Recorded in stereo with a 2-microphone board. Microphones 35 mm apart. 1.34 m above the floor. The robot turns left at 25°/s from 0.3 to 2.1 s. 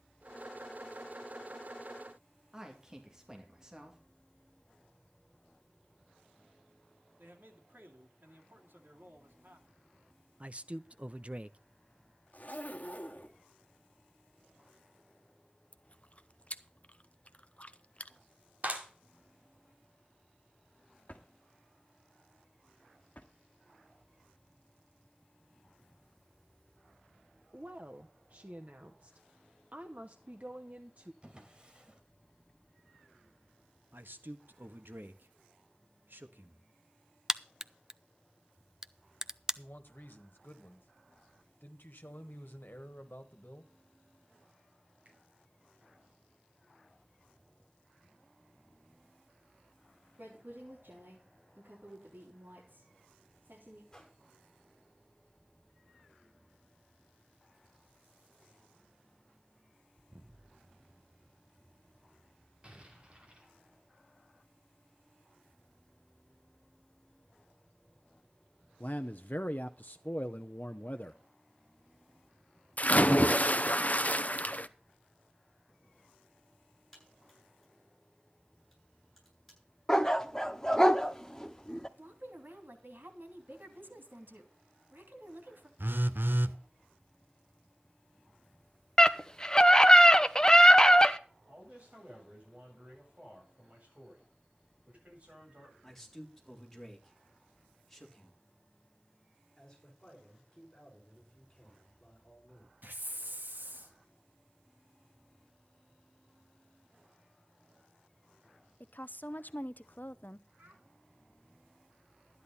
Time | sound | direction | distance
2.5 | a man speaking | 15° right (ahead or behind) | 2.5 m
7.2 | a man speaking | 80° right | 2.5 m
10.4 | a man speaking | 35° right (ahead or behind) | 0.6 m
12.3 | a zipper | 50° left (ahead or behind) | 1.7 m
15.7 | chewing | 40° left (ahead or behind) | 0.6 m
18.6 | a clap | 45° right (ahead or behind) | 2.5 m
21.1 | a drawer | 45° left (ahead or behind) | 1.8 m
27.5 | a woman speaking | 50° right (ahead or behind) | 0.9 m
31.2 | a drawer | 25° right (ahead or behind) | 2.5 m
33.9 | a man speaking | 70° right (ahead or behind) | 1.5 m
37.3 | a crack | 20° right (ahead or behind) | 0.5 m
39.6 | a man speaking | 70° left (ahead or behind) | 1.5 m
45.0 | a finger snap | 35° right (ahead or behind) | 6 m
50.2 | a woman speaking | 75° right (ahead or behind) | 4 m
53.9 | a whoosh | 15° left (ahead or behind) | 6 m
60.0 | an explosion | 40° right (ahead or behind) | 0.9 m
62.6 | an explosion | 25° right (ahead or behind) | 3 m
68.8 | a man speaking | 55° left (ahead or behind) | 0.6 m
72.8 | a splash | 45° left (ahead or behind) | 0.7 m
76.9 | a crack | 5° left (ahead or behind) | 9.5 m
79.9 | a dog barking | 15° left (ahead or behind) | 0.9 m
82.0 | a woman speaking | 70° right (ahead or behind) | 3 m
85.8 | a phone buzzing | 75° right (ahead or behind) | 0.7 m
89.0 | a scream | 20° left (ahead or behind) | 1.1 m
91.5 | a man speaking | 35° right (ahead or behind) | 8.5 m
95.8 | a man speaking | 10° left (ahead or behind) | 4 m
99.6 | a man speaking | 15° left (ahead or behind) | 6 m
102.8 | a hiss | 60° right (ahead or behind) | 1.9 m
108.8 | a woman speaking | 55° left (ahead or behind) | 0.6 m
110.6 | a child speaking | 85° right | 5 m